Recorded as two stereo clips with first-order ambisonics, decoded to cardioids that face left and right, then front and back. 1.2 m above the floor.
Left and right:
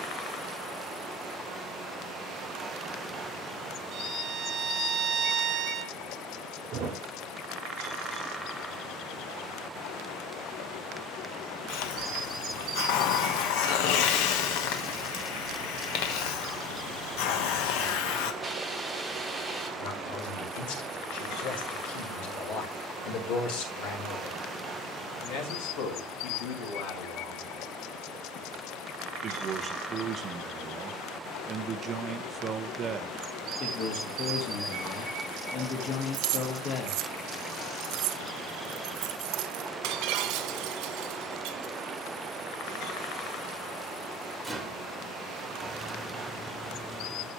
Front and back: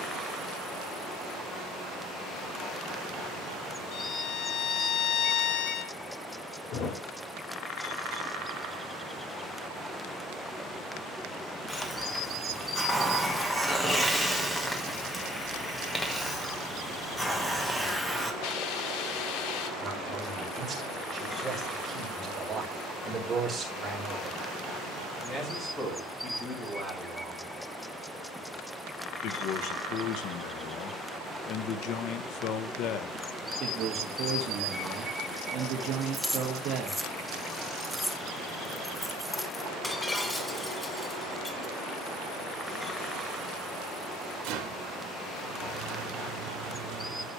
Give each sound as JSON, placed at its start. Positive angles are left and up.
{"t": 3.9, "sound": "a violin", "azimuth_deg": -30, "distance_m": 0.9}
{"t": 6.7, "sound": "a thud", "azimuth_deg": -40, "distance_m": 2.0}
{"t": 11.7, "sound": "a hiss", "azimuth_deg": 85, "distance_m": 1.3}
{"t": 18.4, "sound": "a hiss", "azimuth_deg": -5, "distance_m": 1.4}
{"t": 19.8, "sound": "a man speaking", "azimuth_deg": 95, "distance_m": 4.0}
{"t": 25.2, "sound": "a man speaking", "azimuth_deg": 75, "distance_m": 5.0}
{"t": 29.2, "sound": "a man speaking", "azimuth_deg": -25, "distance_m": 1.0}
{"t": 33.6, "sound": "a man speaking", "azimuth_deg": 135, "distance_m": 2.0}
{"t": 36.1, "sound": "keys jangling", "azimuth_deg": -90, "distance_m": 0.6}
{"t": 39.8, "sound": "breaking glass", "azimuth_deg": -80, "distance_m": 1.6}
{"t": 44.4, "sound": "a rattle", "azimuth_deg": -175, "distance_m": 1.4}